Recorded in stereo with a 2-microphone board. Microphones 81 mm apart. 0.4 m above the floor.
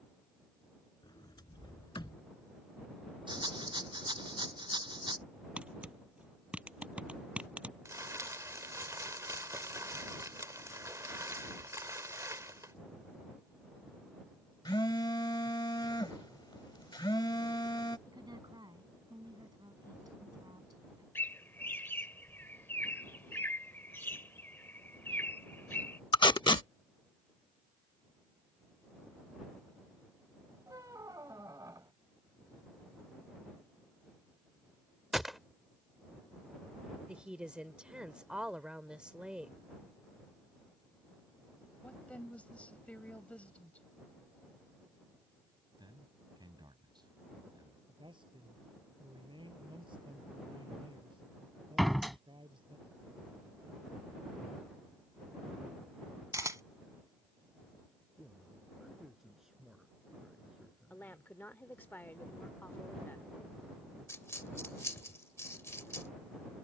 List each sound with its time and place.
1.0 s a sliding door: 65° left (ahead or behind)
3.3 s a rattle: 70° right (ahead or behind)
5.6 s tapping: 15° right (ahead or behind)
7.8 s crumpling: 40° right (ahead or behind)
14.7 s a phone buzzing: 65° left (ahead or behind)
18.1 s a woman speaking: 55° right (ahead or behind)
21.1 s a bird: 25° left (ahead or behind)
26.1 s tape being pulled: 70° left (ahead or behind)
30.7 s a squeak: 45° right (ahead or behind)
35.1 s a gunshot: 5° right (ahead or behind)
37.1 s a woman speaking: 10° right (ahead or behind)
41.8 s a woman speaking: 15° left (ahead or behind)
45.8 s a man speaking: 65° right (ahead or behind)
47.9 s a man speaking: 75° right (ahead or behind)
51.8 s a door slam: centre (ahead or behind)
56.3 s a camera shutter: 40° right (ahead or behind)
58.2 s a man speaking: 5° right (ahead or behind)
60.9 s a woman speaking: 20° left (ahead or behind)
64.1 s a dropped coin: 30° left (ahead or behind)